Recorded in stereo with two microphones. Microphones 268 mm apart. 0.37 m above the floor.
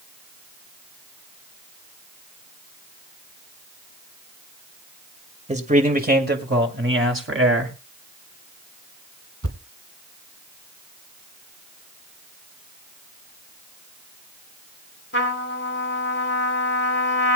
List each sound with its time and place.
5.5 s a man speaking: 25° right (ahead or behind), 1.9 m; by 7.8 s 55° right (ahead or behind), 3 m
9.4 s a thud: 70° right (ahead or behind), 1.5 m
15.1 s a trumpet: 45° left (ahead or behind), 2 m